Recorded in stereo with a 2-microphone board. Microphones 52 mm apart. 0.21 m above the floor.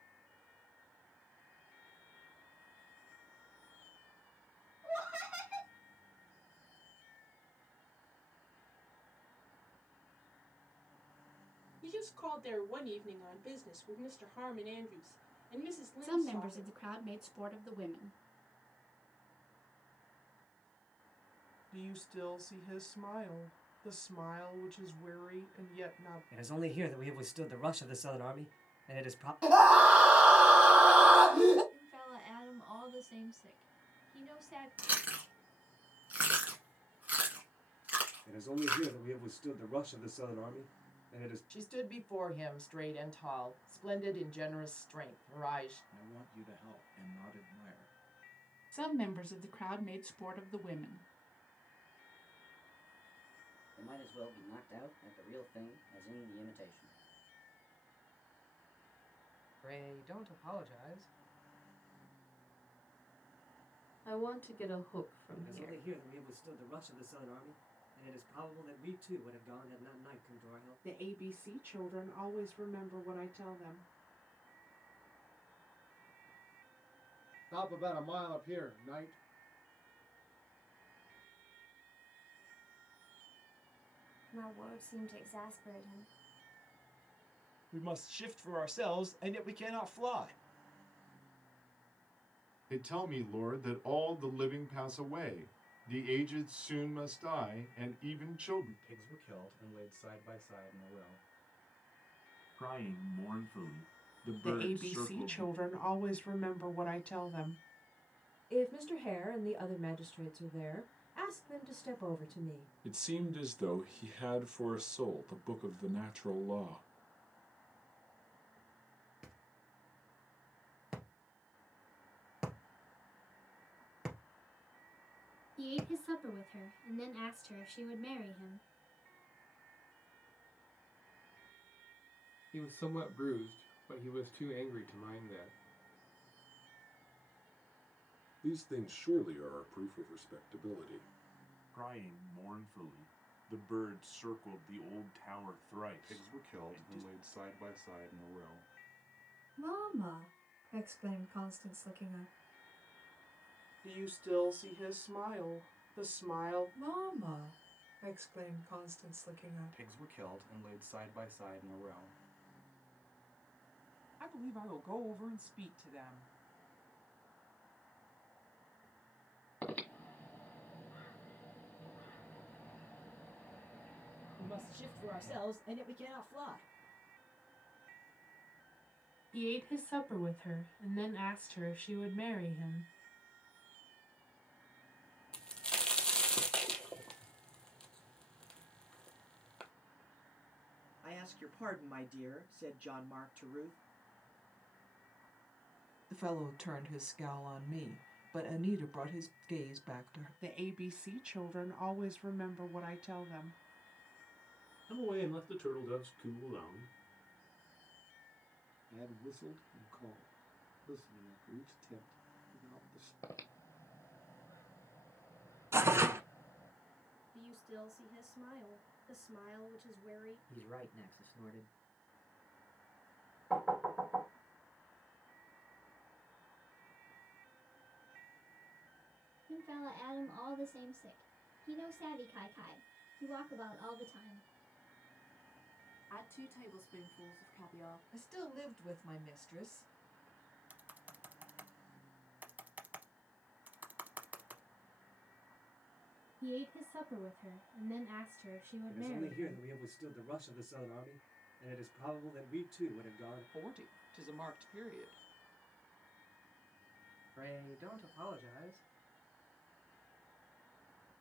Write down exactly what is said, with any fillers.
He just called there one evening on business with Mister Harmon Andrews, and Missus Lynn Some members of the crowd made sport of the women. Do you still see his smile? The smile which is weary and yet not... It is only here that we have withstood the rush of the Southern Army, and it is prop... fell at Adam all the same sick. He no sad... It is only here that we have withstood the rush of the Southern Army, and it is... She stood before him, straight and tall, splendid in generous strength, her eyes... I want you to help and not admire. Some members of the crowd made sport of the women. They might as well be knocked out at the real thing as in the imitation. Pray, don't apologize. I want to get a hook from here. It is only here that we have withstood the rush of the Southern Army, and it is probable that we too would have gone had not night come to our help. The A B C children always remember what I tell them. Stop about a mile up here, Knight. My words seem to exasperate him. We must shift for ourselves, and yet we cannot fly. They tell me, Lord, that all the living pass away. The aged soon must die, and even children. Pigs were killed and laid side by side in a row. Crying mournfully, the birds The A B C children always remember what I tell them. If Mister Hare and the other magistrates are there, ask them to step over to me. It seemed as though he had for a soul the book of the natural law. He ate his supper with her, and then asked her if she would marry him. He was somewhat bruised, but he was too angry to mind that. These things surely are a proof of respectability. Crying mournfully, the birds circled the old tower thrice. Pigs were killed and laid side by side in a row. Mama, exclaimed Constance, looking up. Do you still see his smile? The smile... Mama, exclaimed Constance, looking up. Pigs were killed and laid side by side in a row. I believe I will go over and speak to them. We must shift for ourselves, and yet we cannot fly. He ate his supper with her, and then asked her if she would marry him. I ask your pardon, my dear, said John Mark to Ruth. The fellow turned his scowl on me, but Anita brought his gaze back to her. The A B C children always remember what I tell them. Come away and let the turtle doves coo alone. I had whistled and called, listening after each attempt without the... Do you still see his smile? The smile which is weary? He's right, Naxa snorted. Fella Adam all the same sick. He no savvy kai kai. He walk about all the time. Add two tablespoonfuls of caviar. I still lived with my mistress. He ate his supper with her, and then asked her if she would marry him. It is only here that we have withstood the rush of the Southern Army, and it is probable that we too would have gone... Forty. 'Tis a marked period. Pray, don't apologize.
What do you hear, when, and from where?
4.8 s laughter: 20° right (ahead or behind), 2.5 m
11.8 s a woman speaking: 15° right (ahead or behind), 3.5 m
16.0 s a woman speaking: 10° right (ahead or behind), 2 m
21.7 s a woman speaking: 10° left (ahead or behind), 1.3 m
26.3 s a man speaking: 10° right (ahead or behind), 1.1 m
29.4 s a scream: 20° right (ahead or behind), 1.6 m
31.7 s a woman speaking: 10° right (ahead or behind), 1.9 m
34.8 s chewing: 30° right (ahead or behind), 1.7 m
38.3 s a man speaking: 5° right (ahead or behind), 2 m
41.5 s a woman speaking: 15° left (ahead or behind), 1.2 m
45.9 s a man speaking: 10° right (ahead or behind), 3 m
48.7 s a woman speaking: 20° left (ahead or behind), 1.2 m
53.8 s a man speaking: 30° left (ahead or behind), 1.3 m
59.6 s a man speaking: centre (ahead or behind), 1.0 m
64.0 s a woman speaking: 35° left (ahead or behind), 1.4 m
65.4 s a man speaking: 25° right (ahead or behind), 2.5 m
70.8 s a woman speaking: 40° right (ahead or behind), 2 m
77.5 s a man speaking: 15° right (ahead or behind), 3 m
84.3 s a woman speaking: 25° left (ahead or behind), 1.1 m
87.7 s a man speaking: 15° right (ahead or behind), 1.1 m
92.7 s a man speaking: 25° right (ahead or behind), 1.6 m
98.8 s a man speaking: 15° left (ahead or behind), 2.5 m
102.6 s a man speaking: 25° left (ahead or behind), 1.7 m
104.4 s a woman speaking: 25° left (ahead or behind), 1.0 m
108.5 s a woman speaking: 5° left (ahead or behind), 1.3 m
112.8 s a man speaking: 15° right (ahead or behind), 1.1 m
119.2 s a thud: 10° right (ahead or behind), 1.6 m
125.6 s a woman speaking: centre (ahead or behind), 2.5 m
132.5 s a man speaking: 35° left (ahead or behind), 2.0 m
138.4 s a man speaking: centre (ahead or behind), 2.5 m
141.7 s a man speaking: centre (ahead or behind), 1.2 m
146.0 s a man speaking: 20° right (ahead or behind), 1.1 m
149.6 s a woman speaking: 45° right (ahead or behind), 1.5 m
153.8 s a woman speaking: 35° right (ahead or behind), 1.8 m
156.8 s a woman speaking: 55° right (ahead or behind), 2.5 m
159.7 s a man speaking: 35° right (ahead or behind), 1.4 m
164.2 s a woman speaking: 25° right (ahead or behind), 1.3 m
169.6 s breathing: 25° left (ahead or behind), 1.5 m
174.4 s a man speaking: 25° right (ahead or behind), 2 m
179.3 s a woman speaking: 25° left (ahead or behind), 1.6 m
185.3 s a crack: 15° left (ahead or behind), 0.9 m
191.0 s a man speaking: 25° right (ahead or behind), 3 m
196.1 s a woman speaking: 15° right (ahead or behind), 1.3 m
200.4 s a woman speaking: 20° right (ahead or behind), 1.0 m
204.9 s a man speaking: 15° left (ahead or behind), 2.0 m
208.9 s a man speaking: 20° right (ahead or behind), 2.5 m
213.2 s breathing: 75° left (ahead or behind), 1.1 m
215.7 s tearing paper: 60° right (ahead or behind), 0.7 m
217.3 s a woman speaking: 10° right (ahead or behind), 3 m
220.5 s a man speaking: 30° left (ahead or behind), 1.4 m
223.5 s knocking: 5° right (ahead or behind), 2.5 m
229.5 s a woman speaking: 50° right (ahead or behind), 3 m
236.1 s a woman speaking: 40° left (ahead or behind), 1.9 m
238.1 s a woman speaking: 10° left (ahead or behind), 1.1 m
240.7 s typing on a keyboard: 35° right (ahead or behind), 0.7 m
246.4 s a woman speaking: 40° right (ahead or behind), 1.3 m
248.9 s a man speaking: 5° right (ahead or behind), 3.5 m
253.5 s a woman speaking: 25° right (ahead or behind), 1.1 m
257.4 s a man speaking: 35° right (ahead or behind), 2.5 m